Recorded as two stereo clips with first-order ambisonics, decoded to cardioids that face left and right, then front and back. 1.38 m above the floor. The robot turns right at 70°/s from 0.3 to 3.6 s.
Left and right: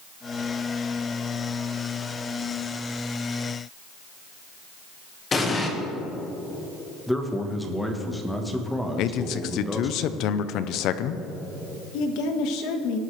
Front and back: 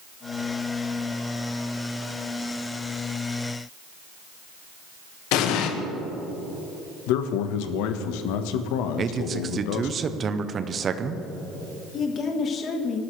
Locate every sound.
5.3 s an explosion: 20° left, 1.7 m
7.1 s a man speaking: 5° left, 1.3 m
9.0 s a man speaking: 120° left, 0.7 m
11.9 s a woman speaking: 60° left, 1.5 m